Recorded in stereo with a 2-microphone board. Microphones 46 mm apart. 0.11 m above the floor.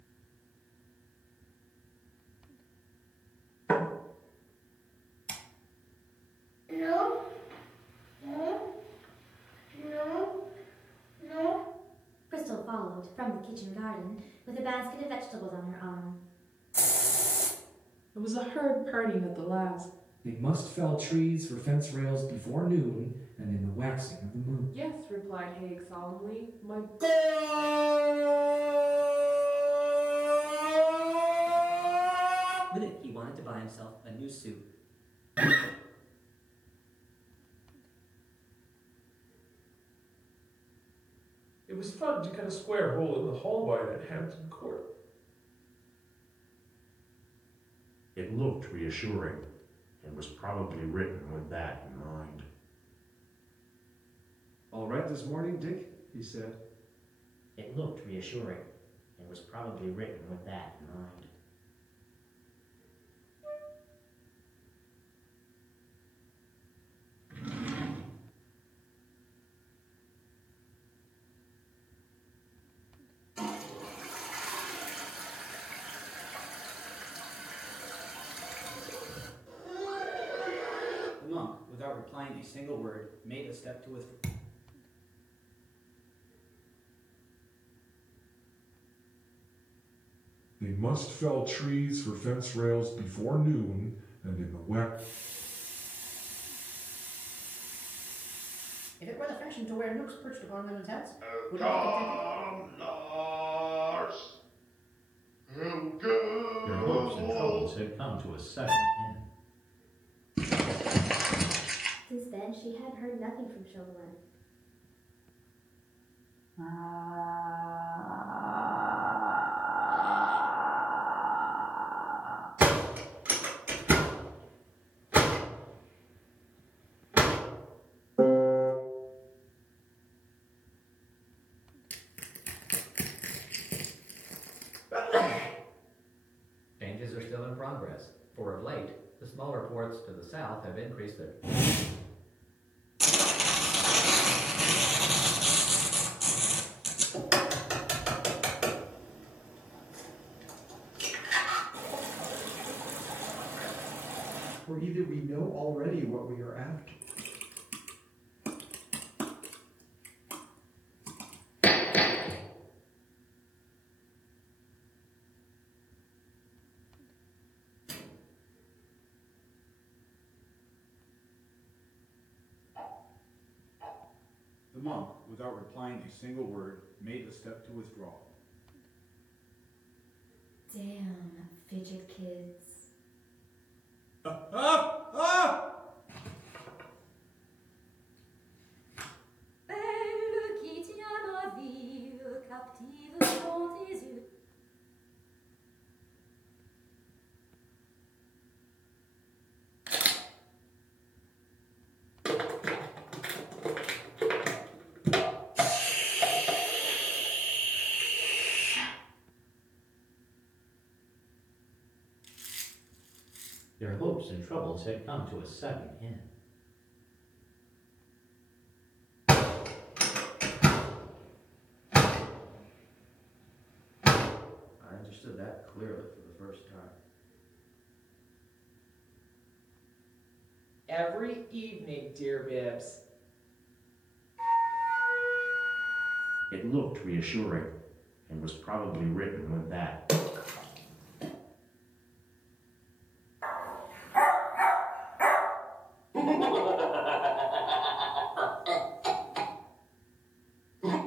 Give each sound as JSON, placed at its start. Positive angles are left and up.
{"t": 3.7, "sound": "knocking", "side_deg": 40, "distance_m": 1.0}
{"t": 5.3, "sound": "scissors", "side_deg": 30, "distance_m": 1.1}
{"t": 6.7, "sound": "a child speaking", "side_deg": 0, "distance_m": 1.4}
{"t": 12.3, "sound": "a woman speaking", "side_deg": -15, "distance_m": 1.7}
{"t": 16.7, "sound": "a hiss", "side_deg": 75, "distance_m": 1.0}
{"t": 18.1, "sound": "a woman speaking", "side_deg": -5, "distance_m": 1.1}
{"t": 20.2, "sound": "a man speaking", "side_deg": -35, "distance_m": 1.8}
{"t": 24.7, "sound": "a woman speaking", "side_deg": -5, "distance_m": 1.2}
{"t": 27.0, "sound": "a shout", "side_deg": -15, "distance_m": 1.1}
{"t": 32.7, "sound": "a man speaking", "side_deg": 15, "distance_m": 1.1}
{"t": 35.4, "sound": "a guitar", "side_deg": -35, "distance_m": 0.5}
{"t": 41.7, "sound": "a woman speaking", "side_deg": -5, "distance_m": 1.5}
{"t": 48.2, "sound": "a man speaking", "side_deg": -5, "distance_m": 1.4}
{"t": 54.7, "sound": "a man speaking", "side_deg": -20, "distance_m": 1.1}
{"t": 57.6, "sound": "a man speaking", "side_deg": 20, "distance_m": 1.4}
{"t": 63.4, "sound": "a flute", "side_deg": 20, "distance_m": 0.9}
{"t": 67.3, "sound": "a drawer", "side_deg": -35, "distance_m": 0.6}
{"t": 73.4, "sound": "a toilet flushing", "side_deg": -10, "distance_m": 0.9}
{"t": 79.5, "sound": "laughter", "side_deg": 15, "distance_m": 1.2}
{"t": 81.2, "sound": "a man speaking", "side_deg": 10, "distance_m": 1.7}
{"t": 84.2, "sound": "a thud", "side_deg": 15, "distance_m": 0.6}
{"t": 90.6, "sound": "a man speaking", "side_deg": 30, "distance_m": 1.7}
{"t": 94.9, "sound": "a running tap", "side_deg": -40, "distance_m": 1.3}
{"t": 99.0, "sound": "a man speaking", "side_deg": 50, "distance_m": 1.9}
{"t": 101.2, "sound": "singing", "side_deg": -5, "distance_m": 1.6}
{"t": 106.7, "sound": "a man speaking", "side_deg": -5, "distance_m": 1.1}
{"t": 108.7, "sound": "a violin", "side_deg": -35, "distance_m": 1.5}
{"t": 110.4, "sound": "crumpling", "side_deg": -5, "distance_m": 0.6}
{"t": 112.1, "sound": "a woman speaking", "side_deg": -30, "distance_m": 1.6}
{"t": 116.6, "sound": "frying", "side_deg": 15, "distance_m": 0.9}
{"t": 122.6, "sound": "a door slam", "side_deg": -40, "distance_m": 1.3}
{"t": 128.2, "sound": "a piano", "side_deg": -80, "distance_m": 1.0}
{"t": 131.9, "sound": "crushing", "side_deg": 40, "distance_m": 0.6}
{"t": 134.9, "sound": "a sneeze", "side_deg": 20, "distance_m": 1.2}
{"t": 136.8, "sound": "a man speaking", "side_deg": 30, "distance_m": 1.4}
{"t": 141.4, "sound": "a whoosh", "side_deg": 60, "distance_m": 0.5}
{"t": 143.0, "sound": "tearing paper", "side_deg": -5, "distance_m": 0.7}
{"t": 147.1, "sound": "a crack", "side_deg": -15, "distance_m": 1.5}
{"t": 151.7, "sound": "dripping", "side_deg": -65, "distance_m": 0.8}
{"t": 154.7, "sound": "a man speaking", "side_deg": -40, "distance_m": 1.9}
{"t": 157.0, "sound": "typing on a keyboard", "side_deg": -45, "distance_m": 0.6}
{"t": 161.6, "sound": "hammering", "side_deg": 40, "distance_m": 0.6}
{"t": 167.9, "sound": "a microwave", "side_deg": -5, "distance_m": 0.9}
{"t": 172.8, "sound": "ticking", "side_deg": 50, "distance_m": 2.0}
{"t": 174.7, "sound": "a man speaking", "side_deg": 20, "distance_m": 1.6}
{"t": 180.7, "sound": "a woman speaking", "side_deg": 35, "distance_m": 1.8}
{"t": 184.2, "sound": "a scream", "side_deg": 15, "distance_m": 1.1}
{"t": 186.1, "sound": "writing", "side_deg": 50, "distance_m": 1.0}
{"t": 189.7, "sound": "dripping", "side_deg": -10, "distance_m": 0.5}
{"t": 193.2, "sound": "a snare drum", "side_deg": 50, "distance_m": 0.7}
{"t": 199.9, "sound": "a camera shutter", "side_deg": -35, "distance_m": 0.8}
{"t": 202.2, "sound": "a rattle", "side_deg": -20, "distance_m": 0.6}
{"t": 205.6, "sound": "a hiss", "side_deg": 40, "distance_m": 2.0}
{"t": 212.2, "sound": "chewing", "side_deg": 0, "distance_m": 0.8}
{"t": 213.8, "sound": "a man speaking", "side_deg": 30, "distance_m": 1.2}
{"t": 219.3, "sound": "a door slam", "side_deg": 25, "distance_m": 1.1}
{"t": 224.8, "sound": "a man speaking", "side_deg": 15, "distance_m": 1.4}
{"t": 230.9, "sound": "a woman speaking", "side_deg": 0, "distance_m": 1.5}
{"t": 234.4, "sound": "a flute", "side_deg": 15, "distance_m": 1.9}
{"t": 236.5, "sound": "a man speaking", "side_deg": -30, "distance_m": 1.3}
{"t": 240.1, "sound": "a splash", "side_deg": -20, "distance_m": 1.5}
{"t": 243.4, "sound": "a dog barking", "side_deg": 45, "distance_m": 0.8}
{"t": 246.1, "sound": "laughter", "side_deg": 10, "distance_m": 1.1}